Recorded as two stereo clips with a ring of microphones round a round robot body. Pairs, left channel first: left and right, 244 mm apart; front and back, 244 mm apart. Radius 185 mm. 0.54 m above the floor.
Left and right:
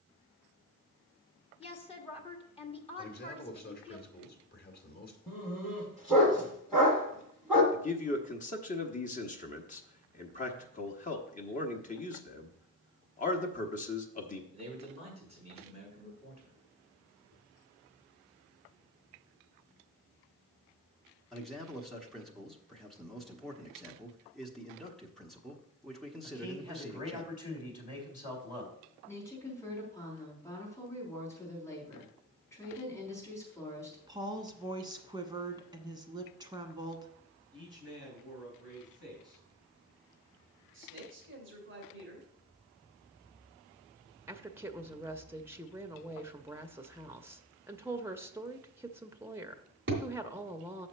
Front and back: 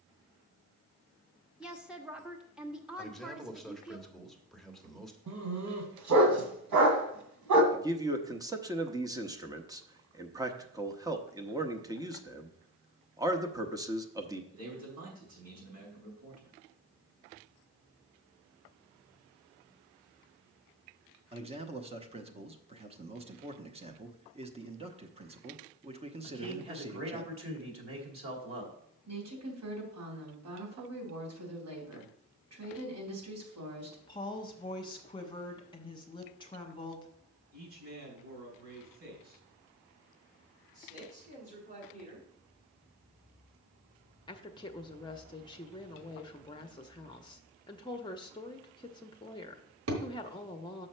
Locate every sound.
1.6 s a woman speaking: 100° left, 1.2 m
3.0 s a man speaking: 90° left, 1.4 m
5.3 s a dog barking: straight behind, 1.7 m
7.7 s a man speaking: 115° left, 1.0 m
14.5 s a man speaking: 165° left, 5 m
21.3 s a man speaking: 175° left, 0.9 m
26.2 s a man speaking: 155° left, 2.5 m
29.1 s a woman speaking: 170° left, 3.5 m
34.1 s a woman speaking: 40° right, 1.2 m
37.5 s a man speaking: 155° left, 4 m
40.7 s a man speaking: 125° right, 1.7 m
44.3 s a woman speaking: 25° right, 0.7 m
49.9 s a thud: 145° right, 1.2 m